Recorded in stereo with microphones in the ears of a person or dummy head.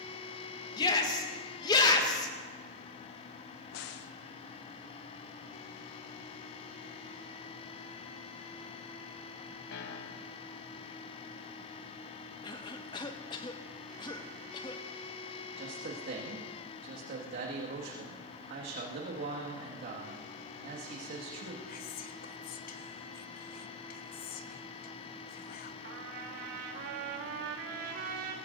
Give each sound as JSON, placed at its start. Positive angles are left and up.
{"t": 0.8, "sound": "a shout", "side_deg": 25, "distance_m": 2.5}
{"t": 3.7, "sound": "a crack", "side_deg": 70, "distance_m": 0.8}
{"t": 9.7, "sound": "a piano", "side_deg": 65, "distance_m": 0.8}
{"t": 12.4, "sound": "a cough", "side_deg": 25, "distance_m": 0.8}
{"t": 15.6, "sound": "a man speaking", "side_deg": -55, "distance_m": 2.0}
{"t": 21.7, "sound": "whispering", "side_deg": 50, "distance_m": 0.8}
{"t": 25.8, "sound": "a trumpet", "side_deg": -60, "distance_m": 1.5}